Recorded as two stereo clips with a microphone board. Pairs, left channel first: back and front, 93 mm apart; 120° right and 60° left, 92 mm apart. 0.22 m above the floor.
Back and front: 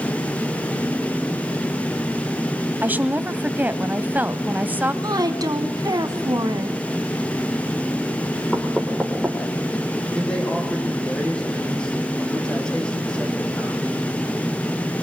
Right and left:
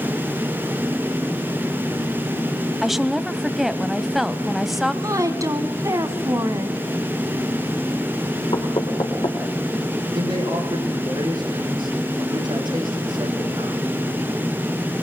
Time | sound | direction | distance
2.8 | a woman speaking | 20° right | 1.0 m
5.0 | a woman speaking | 25° left | 2 m
8.5 | knocking | 95° right | 5 m
10.1 | a man speaking | 100° left | 8 m